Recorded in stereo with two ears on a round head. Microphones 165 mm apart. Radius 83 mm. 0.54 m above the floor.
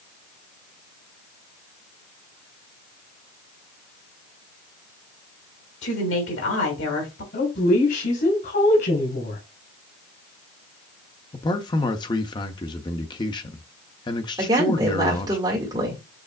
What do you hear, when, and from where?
5.8 s a woman speaking: 75° left (ahead or behind), 2.5 m
7.3 s a woman speaking: 60° left (ahead or behind), 2.5 m
11.3 s a man speaking: 25° left (ahead or behind), 0.8 m
14.4 s a woman speaking: 25° right (ahead or behind), 1.7 m